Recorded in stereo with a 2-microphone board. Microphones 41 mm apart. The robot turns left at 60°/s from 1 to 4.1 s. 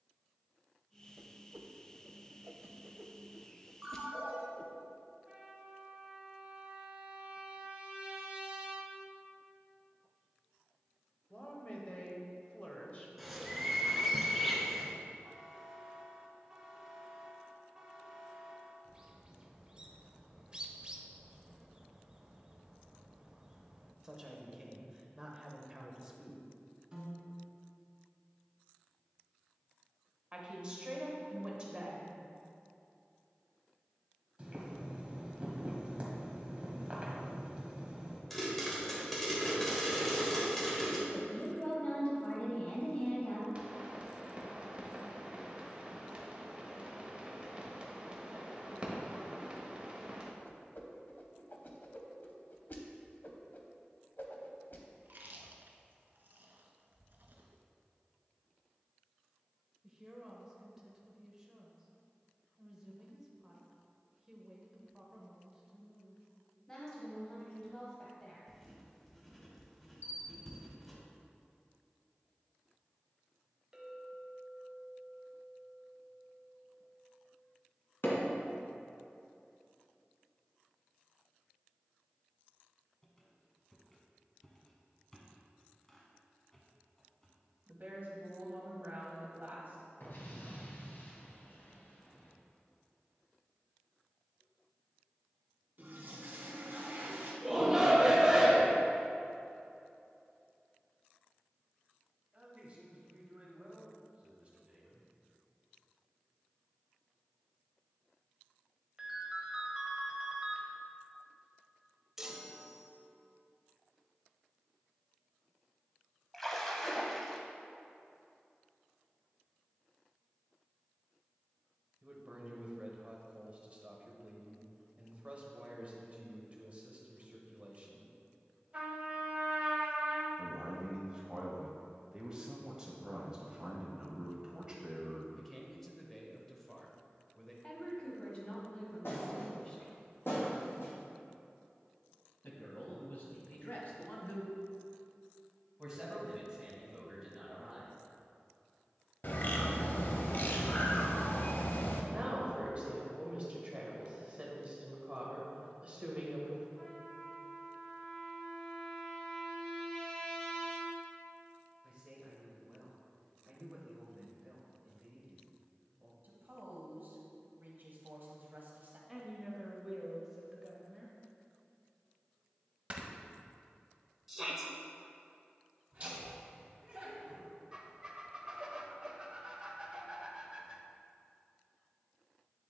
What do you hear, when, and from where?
1.2 s a whoosh: 30° right (ahead or behind), 0.6 m; by 4.7 s 25° left (ahead or behind), 0.6 m
3.8 s a ringtone: 30° right (ahead or behind), 1.7 m; by 4.4 s 45° right (ahead or behind), 1.7 m
5.3 s a trumpet: 30° right (ahead or behind), 1.2 m
11.3 s a woman speaking: 35° left (ahead or behind), 1.2 m
13.2 s a bird: 5° right (ahead or behind), 1.0 m
15.2 s a buzzer: 15° right (ahead or behind), 1.1 m
18.9 s a bird: 20° right (ahead or behind), 0.7 m
24.0 s a man speaking: 15° right (ahead or behind), 0.8 m
26.9 s a piano: 15° right (ahead or behind), 1.8 m
30.3 s a woman speaking: 25° right (ahead or behind), 1.2 m
34.4 s boiling: 30° right (ahead or behind), 1.3 m
38.3 s a pop: 10° left (ahead or behind), 1.5 m
41.1 s a woman speaking: 35° left (ahead or behind), 2.0 m
43.5 s a pop: 30° right (ahead or behind), 1.1 m
50.5 s a whoosh: 50° left (ahead or behind), 0.8 m
55.0 s chewing: 60° right (ahead or behind), 0.7 m
59.8 s a woman speaking: 10° right (ahead or behind), 0.9 m
66.7 s a woman speaking: 15° left (ahead or behind), 1.8 m
68.5 s writing: 5° left (ahead or behind), 1.4 m
70.0 s a bell: 65° left (ahead or behind), 0.7 m
73.7 s a clink: 20° right (ahead or behind), 1.1 m
78.0 s hammering: 60° left (ahead or behind), 1.6 m
83.0 s a squeak: 15° left (ahead or behind), 1.0 m
87.7 s a woman speaking: 55° right (ahead or behind), 1.6 m
90.0 s an explosion: 60° left (ahead or behind), 1.4 m
95.8 s a toilet flushing: 55° right (ahead or behind), 1.3 m
97.4 s a shout: 15° right (ahead or behind), 1.3 m
102.3 s a man speaking: 35° right (ahead or behind), 1.4 m
109.0 s a ringtone: 15° right (ahead or behind), 1.1 m
112.2 s a chime: 10° right (ahead or behind), 0.6 m
116.3 s a splash: 10° left (ahead or behind), 0.8 m
122.0 s a man speaking: 35° right (ahead or behind), 1.0 m
128.7 s a trumpet: 30° right (ahead or behind), 1.9 m
130.4 s a man speaking: 20° right (ahead or behind), 1.5 m
135.3 s a man speaking: 5° left (ahead or behind), 0.9 m
137.6 s a woman speaking: 30° left (ahead or behind), 1.7 m
139.0 s a thud: 75° left (ahead or behind), 2.5 m
142.4 s a man speaking: 55° left (ahead or behind), 1.7 m
145.8 s a man speaking: 10° right (ahead or behind), 1.9 m
149.2 s a bird: 55° left (ahead or behind), 0.7 m
152.1 s a woman speaking: 30° right (ahead or behind), 1.3 m
156.8 s a trumpet: 20° left (ahead or behind), 1.6 m
161.8 s a man speaking: 30° right (ahead or behind), 1.0 m
166.2 s a woman speaking: 55° right (ahead or behind), 1.4 m
169.1 s a woman speaking: 10° right (ahead or behind), 1.0 m
172.9 s snoring: 35° right (ahead or behind), 0.7 m
174.3 s a shout: 5° right (ahead or behind), 0.8 m
175.9 s laughter: 30° right (ahead or behind), 2 m
177.7 s a squeak: 20° right (ahead or behind), 0.6 m